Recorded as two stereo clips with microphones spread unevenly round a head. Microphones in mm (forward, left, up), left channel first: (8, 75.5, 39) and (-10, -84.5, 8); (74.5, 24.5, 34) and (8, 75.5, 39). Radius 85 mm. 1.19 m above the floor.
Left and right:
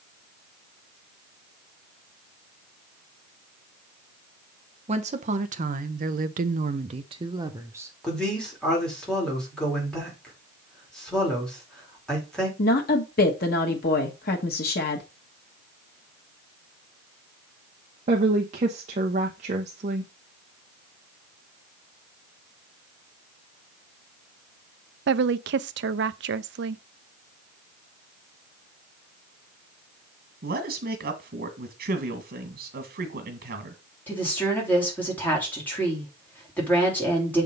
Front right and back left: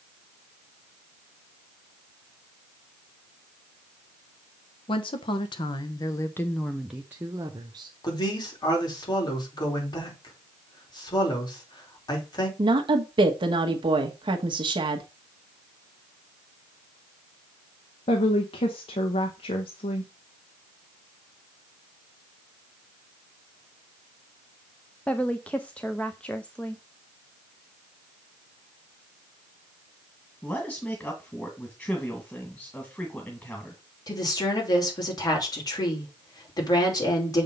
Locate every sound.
4.9 s a woman speaking: 50° right, 1.2 m; by 7.9 s 170° right, 1.0 m
8.0 s a man speaking: 5° right, 3.5 m
12.6 s a woman speaking: 115° left, 1.2 m
18.1 s a woman speaking: 45° right, 0.9 m
25.1 s a woman speaking: 120° right, 0.5 m
30.4 s a man speaking: 115° right, 1.9 m
34.1 s a woman speaking: 5° left, 3 m